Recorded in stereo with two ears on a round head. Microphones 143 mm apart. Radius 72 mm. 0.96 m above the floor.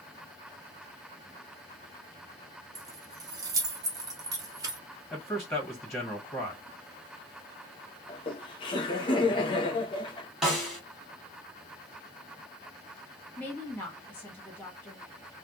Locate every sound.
2.8 s keys jangling: 20° right (ahead or behind), 0.5 m
5.1 s a man speaking: 15° left (ahead or behind), 1.3 m
8.1 s laughter: 30° left (ahead or behind), 0.7 m
10.4 s a snare drum: centre (ahead or behind), 1.0 m
13.4 s a woman speaking: 10° left (ahead or behind), 1.3 m